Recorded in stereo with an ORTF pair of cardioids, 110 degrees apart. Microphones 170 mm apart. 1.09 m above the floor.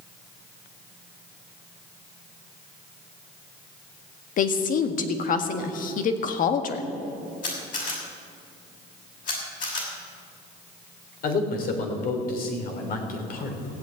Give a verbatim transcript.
They seemed to be crossing a heated cauldron. I looked myself on the boat to see how I might get part of it.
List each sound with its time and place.
4.4 s a woman speaking: 55° left, 1.7 m
7.4 s a camera shutter: 50° left, 6 m
11.2 s a man speaking: 60° left, 3.5 m